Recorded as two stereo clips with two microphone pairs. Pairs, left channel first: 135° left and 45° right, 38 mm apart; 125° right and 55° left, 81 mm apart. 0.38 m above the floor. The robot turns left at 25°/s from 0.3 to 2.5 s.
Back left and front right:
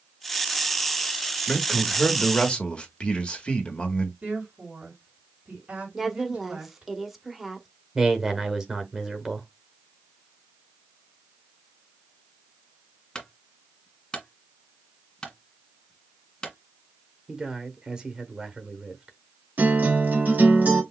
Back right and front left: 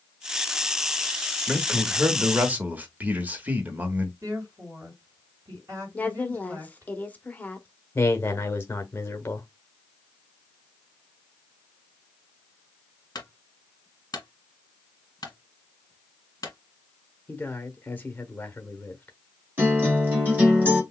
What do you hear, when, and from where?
1.5 s a man speaking: 135° left, 1.1 m; by 4.1 s 105° left, 1.1 m
4.2 s a woman speaking: 5° left, 3.5 m
5.9 s a woman speaking: 120° right, 0.9 m
8.0 s a man speaking: 110° right, 1.0 m
13.2 s a clunk: 160° right, 1.5 m
17.3 s a man speaking: 85° right, 1.0 m
19.6 s a guitar: 10° right, 2.5 m